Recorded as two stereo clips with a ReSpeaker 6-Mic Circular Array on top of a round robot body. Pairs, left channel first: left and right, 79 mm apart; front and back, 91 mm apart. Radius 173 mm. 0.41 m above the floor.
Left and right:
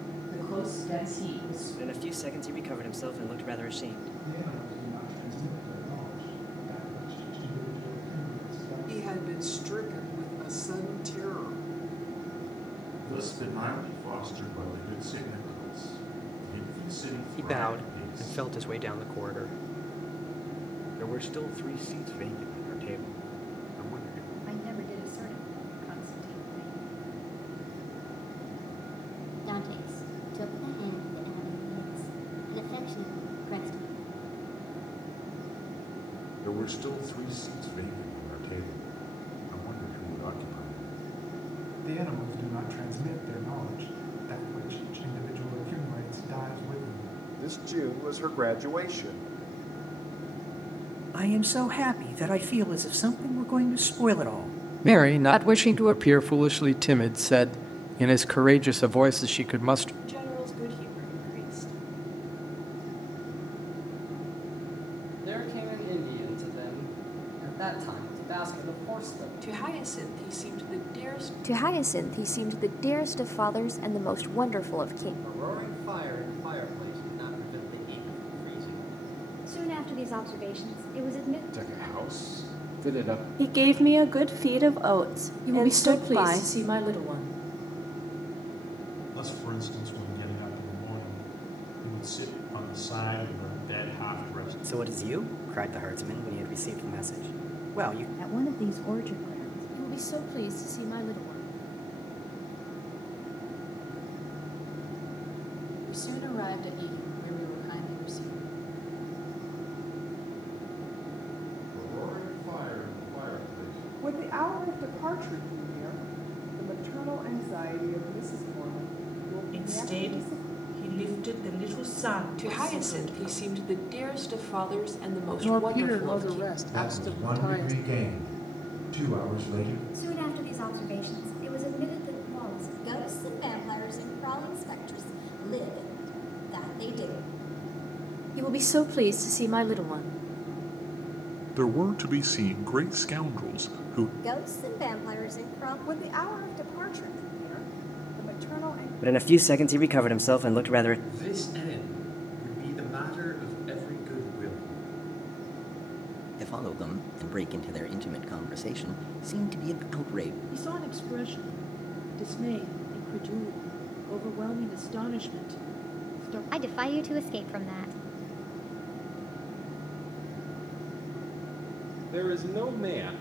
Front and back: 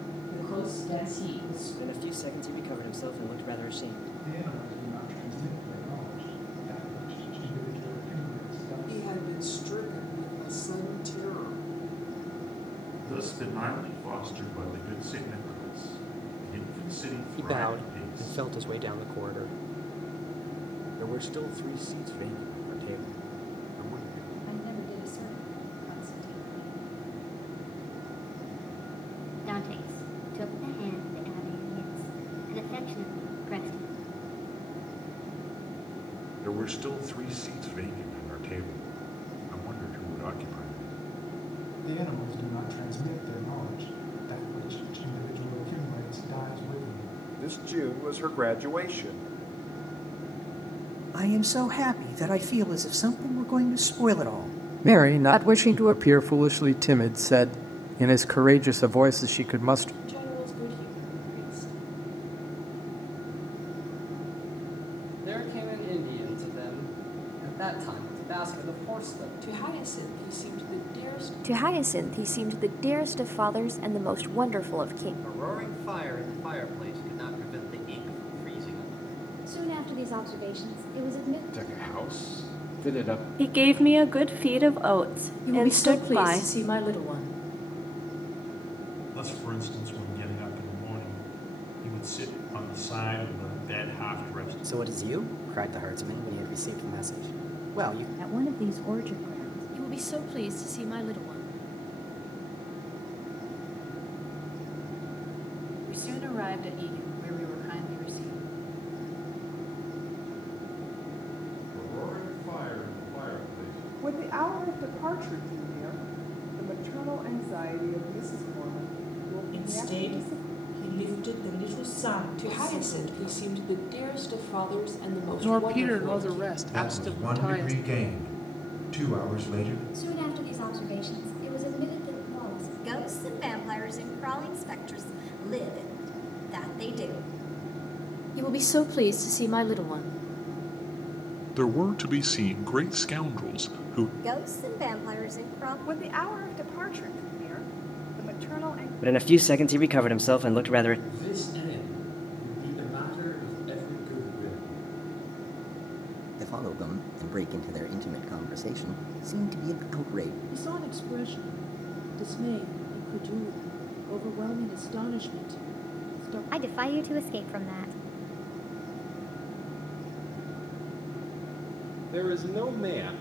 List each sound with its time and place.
0.3 s a woman speaking: 5° left, 9.5 m; by 1.7 s 5° right, 9 m
1.8 s a man speaking: straight ahead, 2 m
4.2 s a man speaking: 105° right, 8.5 m
8.9 s a woman speaking: 10° right, 5 m
13.1 s a man speaking: 105° right, 10 m
17.4 s a man speaking: 175° left, 1.4 m
21.0 s a man speaking: 160° left, 2 m
24.5 s a woman speaking: 15° right, 4 m
29.4 s a woman speaking: 75° left, 5.5 m
36.4 s a man speaking: 95° left, 5.5 m
41.9 s a man speaking: 30° right, 7.5 m
47.4 s a man speaking: 120° right, 2.5 m
51.1 s a man speaking: 145° right, 1.6 m
54.8 s a man speaking: 170° right, 0.9 m
60.0 s a woman speaking: 5° left, 4.5 m
65.2 s a man speaking: 125° right, 4 m
69.4 s a woman speaking: 5° right, 4.5 m
71.4 s a woman speaking: 125° left, 1.0 m
75.2 s a man speaking: 90° right, 6 m
79.5 s a woman speaking: 160° right, 2.5 m
81.5 s a man speaking: 70° right, 2.5 m
83.4 s a woman speaking: 115° right, 1.4 m
85.5 s a woman speaking: 55° right, 2.5 m
89.2 s a man speaking: 60° left, 7.5 m
94.6 s a man speaking: 145° right, 1.9 m
98.2 s a woman speaking: 130° left, 1.5 m
99.7 s a woman speaking: 95° left, 1.6 m
105.9 s a woman speaking: 110° left, 4 m
111.7 s a man speaking: 60° right, 9.5 m
114.0 s a woman speaking: 130° right, 2.5 m
119.5 s a woman speaking: 10° right, 7 m
122.4 s a woman speaking: 5° right, 5.5 m
125.4 s a woman speaking: 95° left, 1.8 m
126.7 s a man speaking: 95° right, 7 m
129.9 s a woman speaking: 30° left, 7 m
132.8 s a woman speaking: 90° left, 7 m
138.4 s a woman speaking: 45° right, 1.8 m
141.6 s a man speaking: 80° right, 1.3 m
144.2 s a woman speaking: 130° left, 2 m
145.9 s a woman speaking: 70° left, 2.5 m
149.0 s a man speaking: 65° left, 1.2 m
151.1 s a man speaking: 5° left, 9 m
156.4 s a man speaking: 175° left, 1.2 m
160.5 s a woman speaking: 165° right, 2.0 m
166.5 s a woman speaking: 150° right, 1.1 m
172.1 s a man speaking: 135° right, 2.5 m